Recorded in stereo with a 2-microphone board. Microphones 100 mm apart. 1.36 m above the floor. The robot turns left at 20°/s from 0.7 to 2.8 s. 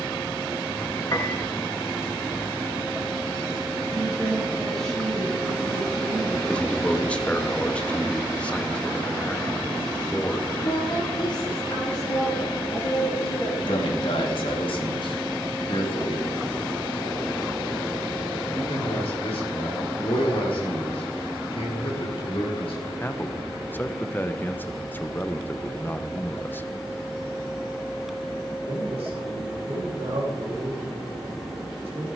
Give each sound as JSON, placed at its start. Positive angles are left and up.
{"t": 1.1, "sound": "a piano", "side_deg": 40, "distance_m": 1.3}
{"t": 3.9, "sound": "a woman speaking", "side_deg": 5, "distance_m": 6.0}
{"t": 6.5, "sound": "a man speaking", "side_deg": 15, "distance_m": 1.5}
{"t": 10.6, "sound": "a woman speaking", "side_deg": 75, "distance_m": 8.0}
{"t": 13.6, "sound": "a man speaking", "side_deg": 60, "distance_m": 2.5}
{"t": 18.5, "sound": "a man speaking", "side_deg": 70, "distance_m": 3.5}
{"t": 23.0, "sound": "a man speaking", "side_deg": 20, "distance_m": 0.8}
{"t": 28.7, "sound": "a man speaking", "side_deg": -90, "distance_m": 4.0}